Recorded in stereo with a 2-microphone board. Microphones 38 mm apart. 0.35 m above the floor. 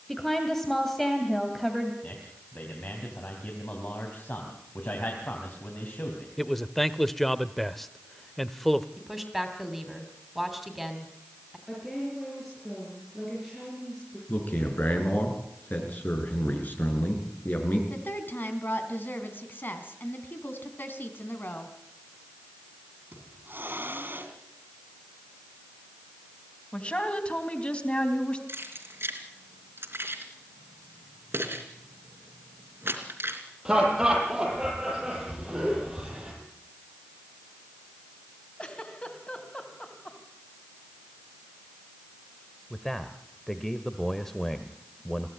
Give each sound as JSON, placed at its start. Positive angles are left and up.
{"t": 0.1, "sound": "a woman speaking", "side_deg": 5, "distance_m": 2.0}
{"t": 2.0, "sound": "a man speaking", "side_deg": 50, "distance_m": 3.0}
{"t": 6.4, "sound": "a man speaking", "side_deg": 5, "distance_m": 0.8}
{"t": 9.0, "sound": "a woman speaking", "side_deg": -5, "distance_m": 2.5}
{"t": 11.7, "sound": "a woman speaking", "side_deg": 5, "distance_m": 7.0}
{"t": 14.3, "sound": "a man speaking", "side_deg": 45, "distance_m": 5.0}
{"t": 17.9, "sound": "a woman speaking", "side_deg": 55, "distance_m": 3.0}
{"t": 23.1, "sound": "a hiss", "side_deg": -60, "distance_m": 3.5}
{"t": 26.7, "sound": "a woman speaking", "side_deg": 30, "distance_m": 3.0}
{"t": 28.5, "sound": "keys jangling", "side_deg": -80, "distance_m": 3.0}
{"t": 33.6, "sound": "laughter", "side_deg": -15, "distance_m": 8.5}
{"t": 38.6, "sound": "a giggle", "side_deg": 30, "distance_m": 2.5}
{"t": 42.7, "sound": "a man speaking", "side_deg": 10, "distance_m": 1.1}